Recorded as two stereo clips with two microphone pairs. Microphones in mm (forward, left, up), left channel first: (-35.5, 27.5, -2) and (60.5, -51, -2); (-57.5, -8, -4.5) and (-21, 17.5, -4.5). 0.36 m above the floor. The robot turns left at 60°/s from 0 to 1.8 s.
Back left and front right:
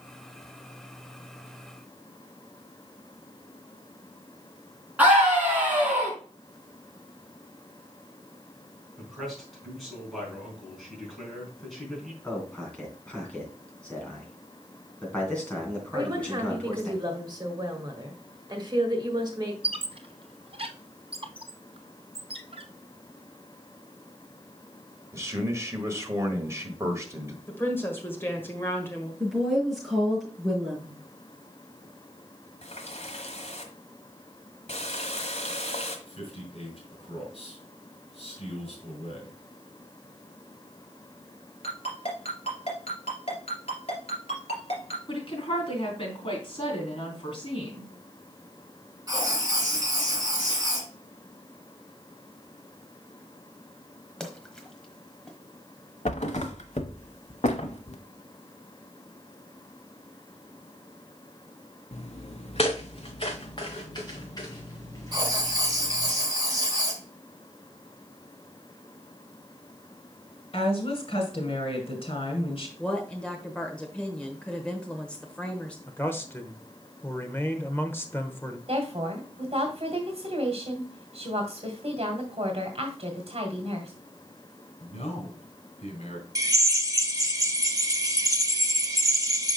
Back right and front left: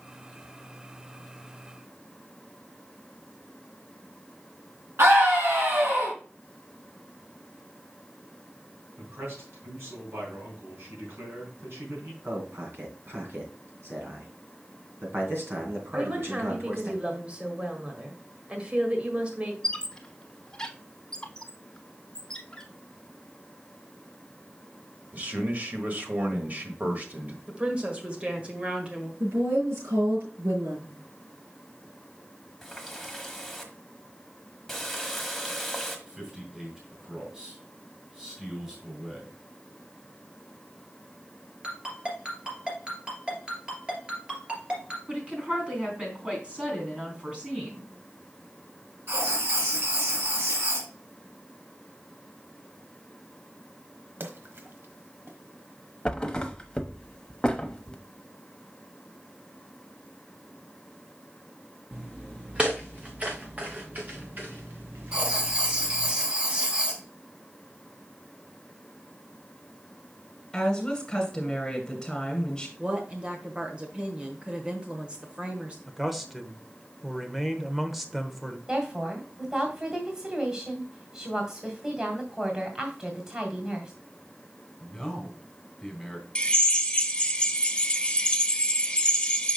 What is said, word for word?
Pressed to do so by her uncle, she declared that she could eat. Oh, Pocket, Pocket, said I. But by this time, the party had gone towards that. You would tell me because you love him so well, Mother, and feel that you must make... As soon as she was sworn in, she burst into... The princess was dancing round him. The boy was called Willem. Fifty-eight across. Steals away. But it can hardly have been quite sudden and unforeseen. As was customary at the time when she... What, in Doctor Barton's opinion, could have influenced the framers? Augustine, who remained amongst them for... Therefore, without further consideration, she walked swiftly down the corridor after the tidy nurse. No, the American...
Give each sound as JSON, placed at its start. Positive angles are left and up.
{"t": 5.0, "sound": "a scream", "azimuth_deg": 35, "distance_m": 4.5}
{"t": 9.0, "sound": "a man speaking", "azimuth_deg": 55, "distance_m": 4.0}
{"t": 12.2, "sound": "a man speaking", "azimuth_deg": 60, "distance_m": 2.5}
{"t": 15.9, "sound": "a woman speaking", "azimuth_deg": -10, "distance_m": 1.7}
{"t": 19.6, "sound": "a squeak", "azimuth_deg": -75, "distance_m": 0.9}
{"t": 25.1, "sound": "a man speaking", "azimuth_deg": 15, "distance_m": 1.4}
{"t": 27.5, "sound": "a woman speaking", "azimuth_deg": 80, "distance_m": 1.6}
{"t": 29.2, "sound": "a woman speaking", "azimuth_deg": 50, "distance_m": 5.0}
{"t": 32.6, "sound": "a running tap", "azimuth_deg": 130, "distance_m": 1.3}
{"t": 36.1, "sound": "a man speaking", "azimuth_deg": 110, "distance_m": 4.0}
{"t": 41.6, "sound": "a ringtone", "azimuth_deg": 105, "distance_m": 3.0}
{"t": 45.1, "sound": "a woman speaking", "azimuth_deg": 100, "distance_m": 3.0}
{"t": 49.1, "sound": "writing", "azimuth_deg": 20, "distance_m": 2.0}
{"t": 54.2, "sound": "a splash", "azimuth_deg": 55, "distance_m": 1.2}
{"t": 56.0, "sound": "a thud", "azimuth_deg": 145, "distance_m": 0.9}
{"t": 61.9, "sound": "footsteps", "azimuth_deg": 115, "distance_m": 1.4}
{"t": 65.1, "sound": "writing", "azimuth_deg": -10, "distance_m": 1.2}
{"t": 70.5, "sound": "a woman speaking", "azimuth_deg": 145, "distance_m": 2.0}
{"t": 72.8, "sound": "a woman speaking", "azimuth_deg": 65, "distance_m": 1.1}
{"t": 75.9, "sound": "a man speaking", "azimuth_deg": 120, "distance_m": 0.8}
{"t": 78.7, "sound": "a woman speaking", "azimuth_deg": -20, "distance_m": 1.8}
{"t": 84.8, "sound": "a man speaking", "azimuth_deg": 120, "distance_m": 2.5}
{"t": 86.3, "sound": "a drill", "azimuth_deg": -90, "distance_m": 0.7}